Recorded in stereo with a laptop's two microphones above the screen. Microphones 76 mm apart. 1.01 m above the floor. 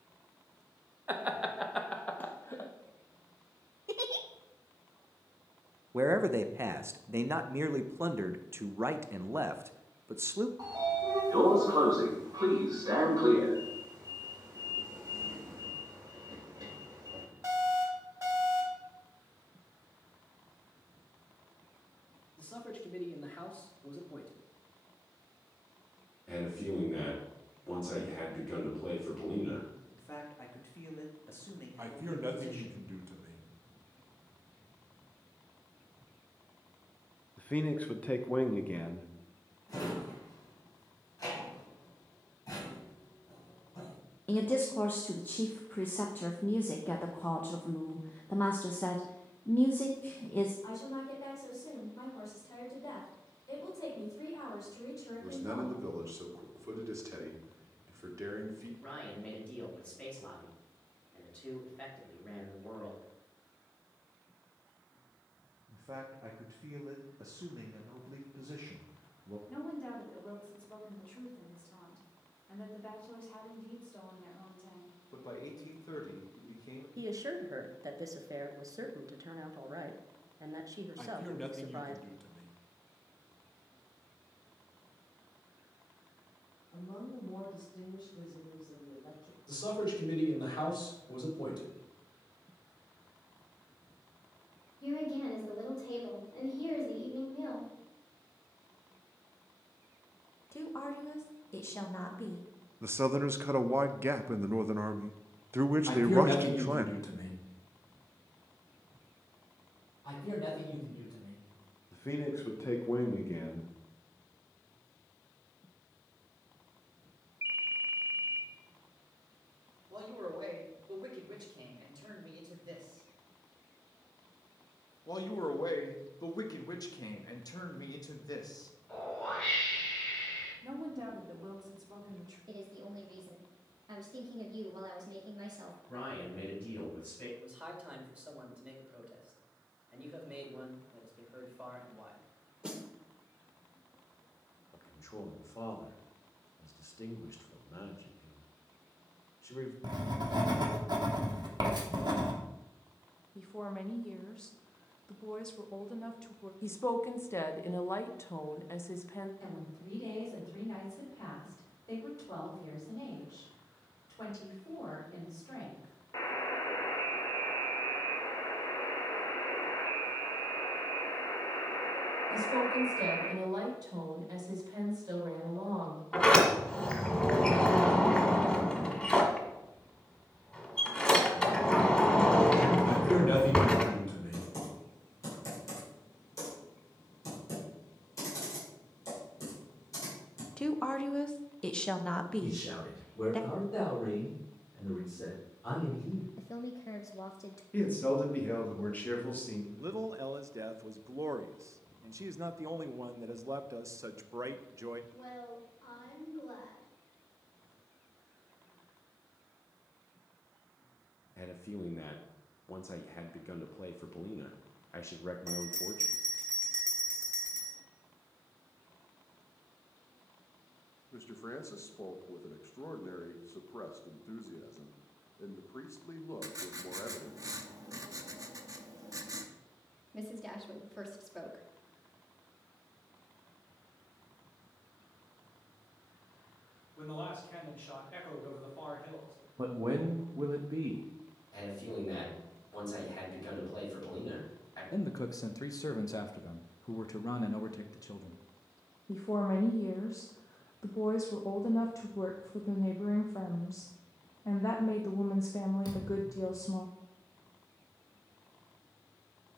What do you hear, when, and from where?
1.1 s laughter: 30° right (ahead or behind), 0.7 m; by 2.7 s 35° left (ahead or behind), 1.0 m
3.9 s a giggle: 45° right (ahead or behind), 0.6 m
5.9 s a man speaking: 35° right (ahead or behind), 0.6 m
10.6 s a sliding door: 60° right (ahead or behind), 1.9 m
17.4 s an alarm: 40° right (ahead or behind), 3.5 m
22.4 s a man speaking: 10° left (ahead or behind), 1.4 m
26.3 s a man speaking: 15° left (ahead or behind), 2.5 m
29.9 s a man speaking: 30° left (ahead or behind), 1.2 m
31.8 s a man speaking: 35° right (ahead or behind), 1.3 m
37.4 s a man speaking: 20° left (ahead or behind), 0.7 m
39.7 s a drawer: 50° left (ahead or behind), 3.5 m
44.3 s a woman speaking: 25° left (ahead or behind), 0.6 m
50.6 s a woman speaking: 45° left (ahead or behind), 4 m
55.2 s a man speaking: 40° right (ahead or behind), 2.0 m
58.8 s a man speaking: 15° left (ahead or behind), 2.5 m
65.7 s a man speaking: 50° right (ahead or behind), 1.0 m
69.5 s a woman speaking: 15° left (ahead or behind), 2 m
75.1 s a man speaking: 55° left (ahead or behind), 1.3 m
77.0 s a woman speaking: 50° right (ahead or behind), 0.9 m
81.0 s a man speaking: 5° left (ahead or behind), 1.3 m
86.7 s a woman speaking: 70° left (ahead or behind), 4 m
89.5 s a man speaking: 75° left (ahead or behind), 3 m
94.8 s a woman speaking: 55° left (ahead or behind), 3.5 m
100.5 s a woman speaking: 35° left (ahead or behind), 1.1 m
102.8 s a man speaking: 35° right (ahead or behind), 0.6 m
105.9 s a man speaking: 45° left (ahead or behind), 1.4 m
110.0 s a man speaking: 70° left (ahead or behind), 4.5 m
111.9 s a man speaking: 40° left (ahead or behind), 0.8 m
117.4 s a ringtone: 35° right (ahead or behind), 0.6 m
119.9 s a man speaking: 75° right (ahead or behind), 2.5 m
125.1 s a man speaking: 60° left (ahead or behind), 0.9 m
128.9 s a whoosh: 15° left (ahead or behind), 3 m
130.6 s a woman speaking: 60° right (ahead or behind), 3 m
132.5 s a woman speaking: 65° right (ahead or behind), 2 m
135.9 s a man speaking: 25° left (ahead or behind), 4 m
137.4 s a man speaking: 20° right (ahead or behind), 2.5 m
142.6 s a snare drum: 10° right (ahead or behind), 1.3 m
144.7 s a man speaking: 40° left (ahead or behind), 1.5 m
149.8 s writing: 70° right (ahead or behind), 1.2 m
153.3 s a woman speaking: 10° left (ahead or behind), 0.8 m
156.6 s a woman speaking: 35° left (ahead or behind), 0.7 m
159.4 s a woman speaking: 45° left (ahead or behind), 4 m
166.1 s a buzzer: 55° left (ahead or behind), 1.1 m
172.3 s a woman speaking: 60° right (ahead or behind), 3 m
176.1 s a sliding door: 10° left (ahead or behind), 1.7 m
182.8 s a man speaking: 25° left (ahead or behind), 4 m
184.3 s typing on a keyboard: 45° left (ahead or behind), 4 m
190.6 s a woman speaking: 10° left (ahead or behind), 0.9 m
192.4 s a man speaking: 45° left (ahead or behind), 2.5 m
196.4 s a woman speaking: 45° left (ahead or behind), 0.6 m
197.7 s a man speaking: 20° left (ahead or behind), 1.4 m
199.8 s a man speaking: 45° right (ahead or behind), 0.5 m
205.1 s a woman speaking: 55° left (ahead or behind), 3 m
211.4 s a man speaking: 35° left (ahead or behind), 0.5 m
215.5 s a bell: 45° right (ahead or behind), 1.9 m
221.1 s a man speaking: 40° left (ahead or behind), 1.1 m
226.4 s writing: 50° right (ahead or behind), 0.8 m
230.1 s a woman speaking: 5° right (ahead or behind), 1.6 m
237.0 s a man speaking: 25° left (ahead or behind), 2 m
239.6 s a man speaking: 55° right (ahead or behind), 0.9 m
241.5 s a man speaking: 60° left (ahead or behind), 5 m
244.9 s a man speaking: 50° left (ahead or behind), 0.5 m
249.1 s a woman speaking: 45° left (ahead or behind), 0.5 m
255.8 s a thud: 75° left (ahead or behind), 2.5 m